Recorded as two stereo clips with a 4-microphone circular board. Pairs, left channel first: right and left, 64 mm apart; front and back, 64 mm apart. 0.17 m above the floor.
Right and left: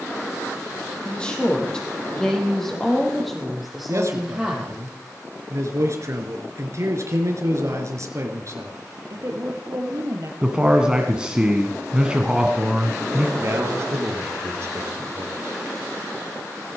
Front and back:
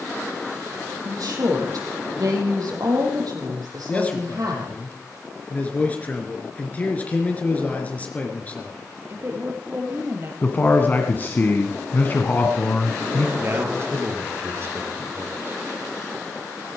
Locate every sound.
1.1 s a woman speaking: 165° right, 5 m; by 4.8 s 170° left, 5 m
3.9 s a man speaking: 65° left, 3 m
9.1 s a woman speaking: 130° left, 3.5 m
10.4 s a man speaking: 30° left, 1.7 m
13.4 s a man speaking: 130° left, 3.5 m